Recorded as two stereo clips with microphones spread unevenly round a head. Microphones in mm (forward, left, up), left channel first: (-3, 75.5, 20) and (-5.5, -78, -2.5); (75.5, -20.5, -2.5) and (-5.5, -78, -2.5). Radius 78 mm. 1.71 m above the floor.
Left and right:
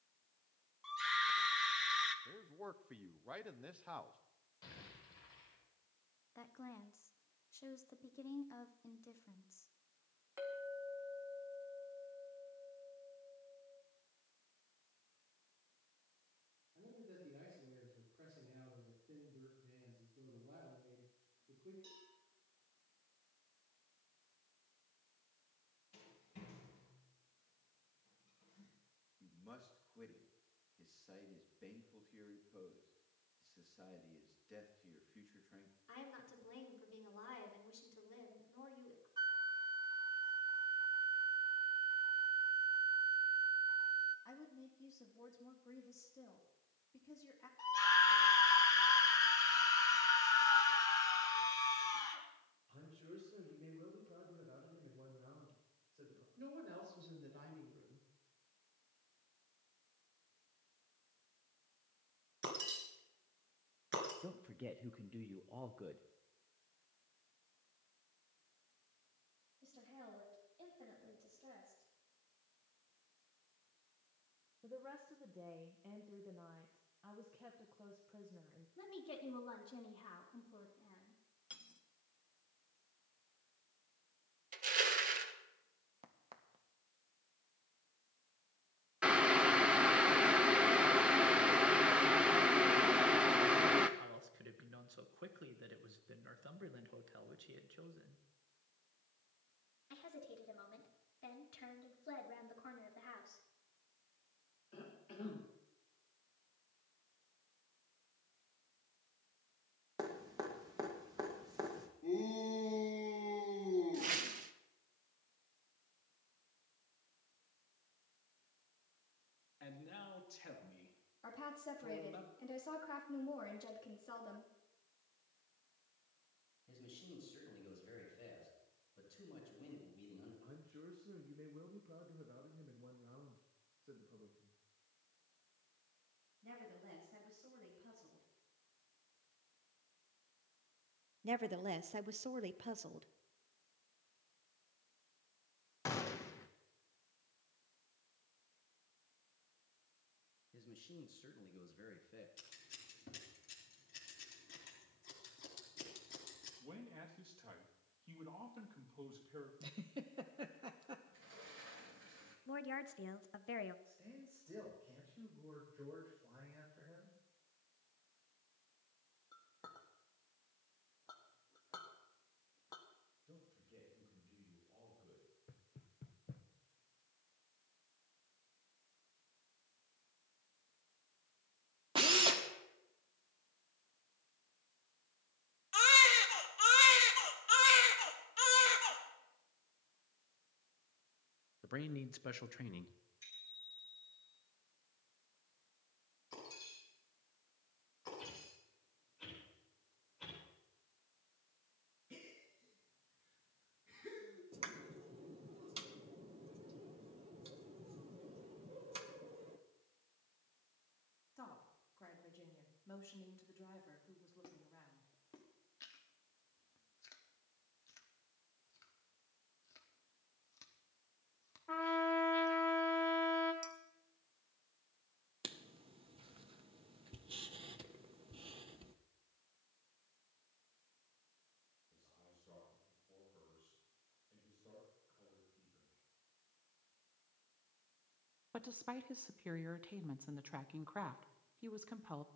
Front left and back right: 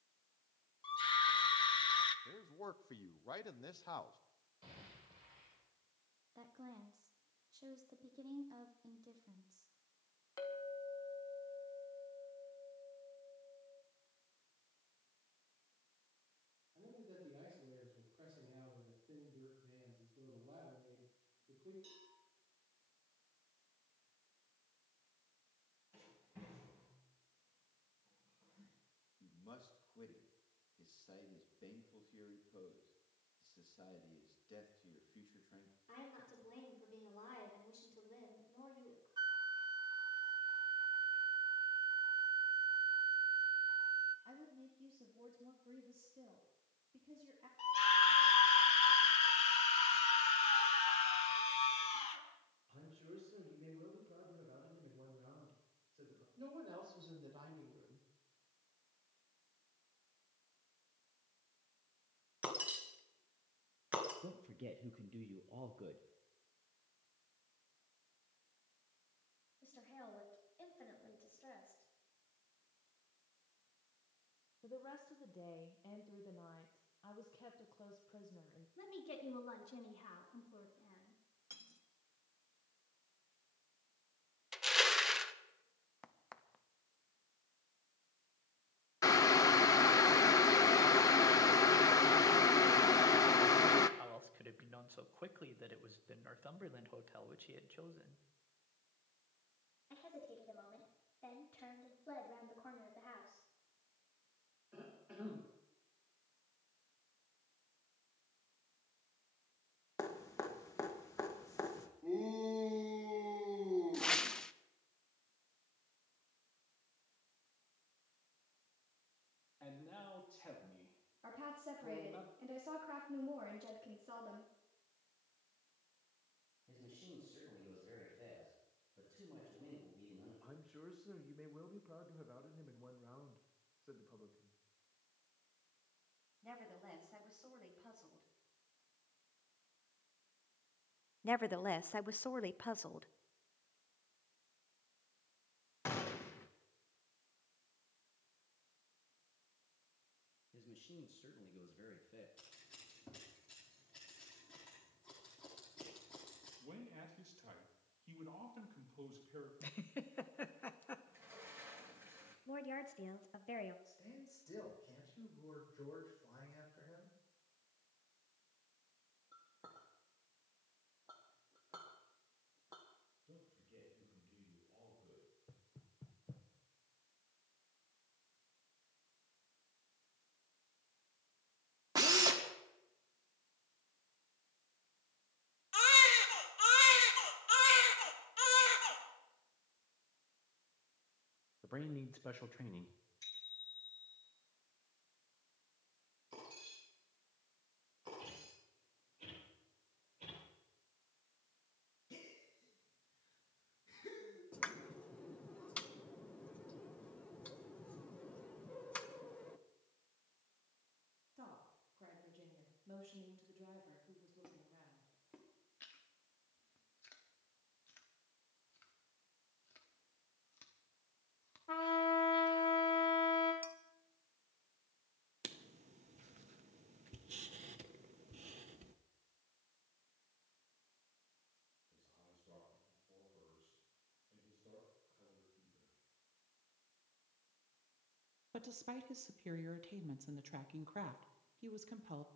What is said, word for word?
There's work for you right in this house. That glance shows the beginning of indifference. I noted that the ice layers were pressing out over thin dirt bands as though the latter made the quick. You must quit it. His sight is baneful to your repose. His society is death to your future tranquil. I am not to blame for being alive and wishing to live, nor you. I would make use of words more grievous still, because your act. I'm sure, sir, he may well be talking about it in a one round, said the clerk. No one else was in the dining room. Don't forget who can do you all good. Mister Hale looked infinitely distressed. For the rest of the day and through the night, I was kept a close prisoner in. Let me get you a lunch anyhow, implored Anne. How else could it be known so quickly that it was the Northumberland Hotel which he had chosen? I hesitated a moment, then turned and fled round the corner of the house. And now tell me. Our paths separated, about... and I saw Kraft no more and Judkins seldom. His machine certainly goes very fast, but too much wind will be the un- I'm sure, sir, you may well be proud to have outed him in one round, said the publican. Nevertheless, I was sorely puzzled. Nevertheless, I was sorely puzzled. His machine certainly goes very fast. When at his type, he would often compose par- Lord Yardsfield, a very... Stand still, can't you, Lord George flying after him? Don't forget who can do you all good. The brain needs special training. Stop, cried Virginia, motioning to the driver, who was looking round. His eyes darkened before hers, and his dark color deepened. But despite his superior attainments in the tracking craft, he was compelled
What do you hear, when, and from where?
0.8 s a scream: 5° right, 1.5 m
2.2 s a man speaking: 5° right, 0.6 m
4.6 s an explosion: 155° left, 7 m
6.3 s a woman speaking: 155° left, 0.9 m
10.4 s a clink: 15° right, 2 m
16.8 s a man speaking: 120° right, 4 m
21.8 s a cowbell: 145° right, 6 m
25.9 s a rattle: 140° left, 9.5 m
29.2 s a man speaking: straight ahead, 2.5 m
35.9 s a woman speaking: 85° left, 4 m
39.2 s a flute: 150° right, 0.7 m
44.2 s a woman speaking: 160° left, 3 m
47.6 s a scream: 20° left, 2.5 m
52.7 s a man speaking: 140° right, 6 m
56.4 s a woman speaking: 110° right, 6.5 m
62.4 s breaking glass: 70° right, 3.5 m
64.2 s a man speaking: 170° right, 0.7 m
69.6 s a woman speaking: 35° right, 10 m
74.6 s a woman speaking: 10° right, 1.3 m
78.8 s a woman speaking: 30° left, 3 m
81.5 s cutlery clinking: straight behind, 1.1 m
84.5 s crushing: 60° right, 0.9 m
86.0 s a crack: 40° right, 0.9 m
89.0 s boiling: straight ahead, 0.7 m
94.0 s a man speaking: 75° right, 1.4 m
99.9 s a woman speaking: 115° left, 3.5 m
104.7 s a cough: 140° left, 1.9 m
110.0 s dripping: 20° right, 1.9 m
112.0 s a shout: 135° left, 4 m
113.9 s a whoosh: 45° right, 0.8 m
119.6 s a man speaking: 115° left, 3 m
121.2 s a woman speaking: 155° left, 3.5 m
126.7 s a man speaking: 145° left, 10 m
130.4 s a man speaking: 55° right, 1.7 m
136.4 s a woman speaking: 65° right, 9.5 m
141.2 s a woman speaking: 35° right, 0.5 m
145.8 s a gunshot: 75° left, 0.9 m
150.5 s a man speaking: 60° left, 1.3 m
152.4 s scissors: 120° left, 4 m
156.6 s a man speaking: 150° right, 2.5 m
159.6 s a giggle: 30° right, 0.9 m
161.1 s a sliding door: 80° right, 2.5 m
162.5 s a woman speaking: 65° left, 0.8 m
163.8 s a man speaking: 15° right, 6.5 m
169.3 s a clink: 150° left, 1.7 m
173.3 s a man speaking: 155° right, 8 m
175.5 s knocking: 100° left, 0.8 m
181.9 s a drill: 140° right, 1.4 m
185.7 s a baby crying: 50° left, 1.4 m
191.6 s a man speaking: 115° left, 0.8 m
193.2 s a bicycle bell: 15° right, 9.5 m
196.3 s breaking glass: 155° left, 9.5 m
198.2 s a whoosh: straight behind, 9 m
202.1 s a gasp: 10° right, 4.5 m
204.5 s a pop: 40° right, 1.0 m
211.4 s a woman speaking: 165° left, 3.5 m
214.4 s a squeak: 135° left, 1.9 m
215.8 s chewing: 80° left, 1.3 m
221.7 s a trumpet: 15° left, 2.5 m
223.6 s dishes clattering: 110° right, 0.7 m
225.4 s writing: 145° right, 0.7 m
231.9 s a man speaking: 165° left, 7.5 m
238.5 s a woman speaking: 175° right, 0.8 m